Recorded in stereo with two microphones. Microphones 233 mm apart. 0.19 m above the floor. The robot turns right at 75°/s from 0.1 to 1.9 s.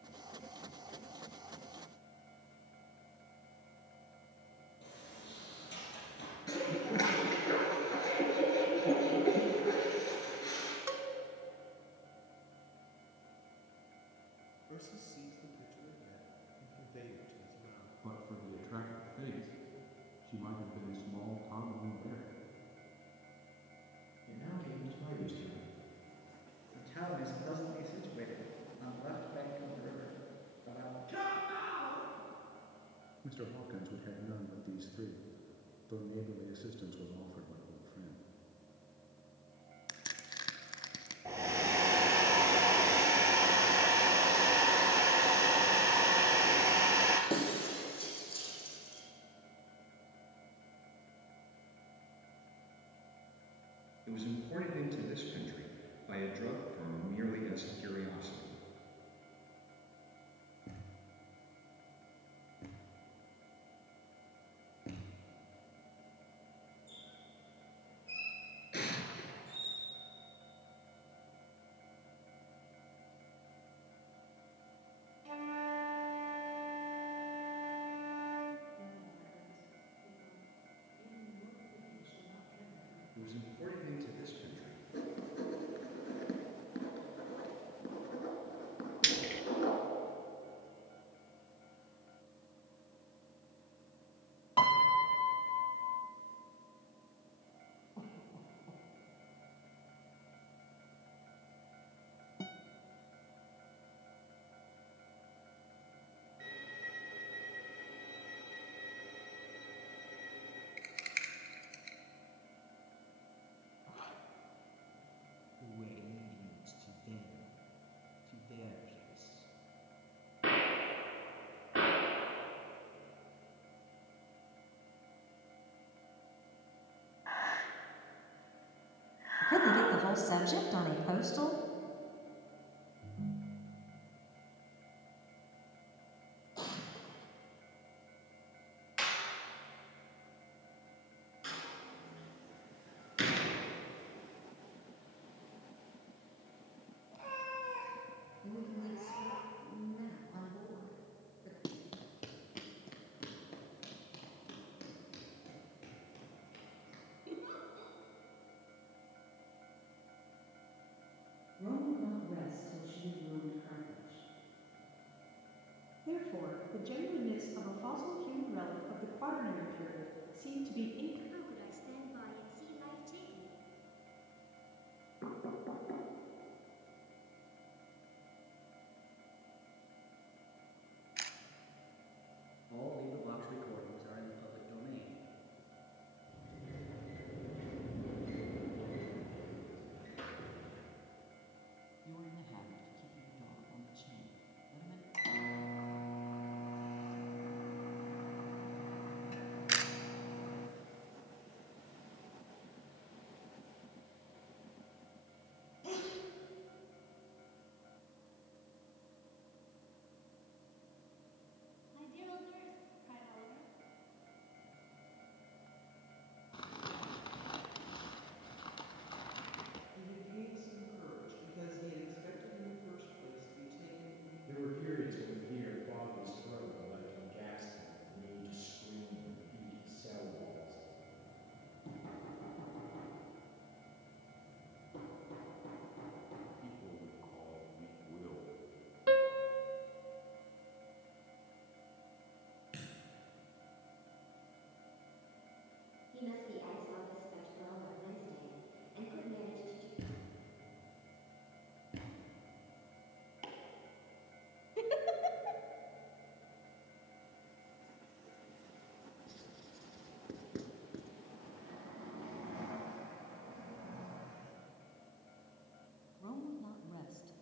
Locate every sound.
4.8 s a sliding door: 50° left (ahead or behind), 3 m
6.5 s dishes clattering: 15° left (ahead or behind), 2.5 m
10.9 s a cowbell: 10° right (ahead or behind), 0.9 m
14.7 s a man speaking: 35° left (ahead or behind), 2 m
18.0 s a man speaking: 15° right (ahead or behind), 1.9 m
24.3 s a man speaking: 65° left (ahead or behind), 5.5 m
26.7 s a man speaking: 50° left (ahead or behind), 3.5 m
31.1 s a shout: 65° left (ahead or behind), 3.5 m
33.2 s a man speaking: 20° right (ahead or behind), 2 m
39.9 s a crack: 20° left (ahead or behind), 0.6 m
41.2 s a hair dryer: 10° right (ahead or behind), 1.2 m
47.3 s breaking glass: 25° left (ahead or behind), 2.5 m
54.1 s a man speaking: 55° right (ahead or behind), 3 m
60.7 s a thud: 45° left (ahead or behind), 1.6 m
66.9 s a squeak: 10° left (ahead or behind), 4 m
68.7 s an explosion: 45° left (ahead or behind), 1.1 m
75.2 s a flute: 30° right (ahead or behind), 0.7 m
78.7 s a woman speaking: 45° left (ahead or behind), 5 m
83.2 s a man speaking: 70° right (ahead or behind), 2.5 m
84.9 s writing: 50° left (ahead or behind), 1.7 m
89.0 s frying: 50° right (ahead or behind), 0.6 m
94.6 s a piano: 20° left (ahead or behind), 1.0 m
98.0 s a cough: 20° left (ahead or behind), 1.6 m
102.4 s a guitar: 15° left (ahead or behind), 0.5 m
106.4 s a violin: 70° right (ahead or behind), 3 m
110.8 s a rattle: 40° right (ahead or behind), 1.0 m
113.9 s a zipper: 25° left (ahead or behind), 1.0 m
115.6 s a man speaking: 25° right (ahead or behind), 1.6 m
120.4 s a gunshot: 65° right (ahead or behind), 3.5 m
127.3 s breathing: 10° left (ahead or behind), 1.0 m
129.4 s a woman speaking: 15° left (ahead or behind), 1.7 m
133.0 s a ringtone: 50° right (ahead or behind), 0.9 m
136.6 s an explosion: 15° left (ahead or behind), 1.3 m
139.0 s a clap: centre (ahead or behind), 2.5 m
141.4 s a door slam: 65° right (ahead or behind), 2 m
147.1 s a cat meowing: 30° left (ahead or behind), 2.5 m
148.4 s a woman speaking: 15° left (ahead or behind), 3 m
151.7 s running footsteps: 20° left (ahead or behind), 1.3 m; by 157.0 s 50° left (ahead or behind), 8 m
157.3 s a giggle: 35° right (ahead or behind), 1.7 m
161.6 s a woman speaking: 15° right (ahead or behind), 3.5 m
166.1 s a woman speaking: 15° right (ahead or behind), 1.8 m
171.3 s a woman speaking: 55° right (ahead or behind), 2 m
175.2 s knocking: 60° left (ahead or behind), 2.5 m
181.2 s a camera shutter: 45° right (ahead or behind), 0.5 m
182.7 s a man speaking: 50° left (ahead or behind), 1.9 m
186.3 s a sliding door: 30° left (ahead or behind), 2.5 m
192.1 s a man speaking: 20° left (ahead or behind), 1.7 m
195.1 s a microwave: 30° left (ahead or behind), 1.0 m
199.7 s a camera shutter: 75° right (ahead or behind), 0.6 m
205.8 s a sneeze: 30° left (ahead or behind), 1.5 m
211.9 s a woman speaking: 30° left (ahead or behind), 1.8 m
216.5 s crumpling: 20° left (ahead or behind), 0.7 m
219.9 s a woman speaking: 50° right (ahead or behind), 5.5 m
224.5 s a man speaking: 35° right (ahead or behind), 5.5 m
230.9 s knocking: 55° left (ahead or behind), 5.5 m
236.4 s a man speaking: 5° left (ahead or behind), 1.6 m
239.1 s a piano: 70° right (ahead or behind), 0.8 m
242.7 s a dropped coin: 35° right (ahead or behind), 3.5 m
246.1 s a woman speaking: 60° right (ahead or behind), 5.5 m
250.0 s a thud: 75° right (ahead or behind), 1.9 m
253.4 s chopping: 35° right (ahead or behind), 1.8 m
254.8 s a giggle: 30° left (ahead or behind), 0.7 m
259.3 s writing: 60° right (ahead or behind), 1.0 m
261.2 s a zipper: 75° right (ahead or behind), 6 m
266.2 s a woman speaking: 20° left (ahead or behind), 1.3 m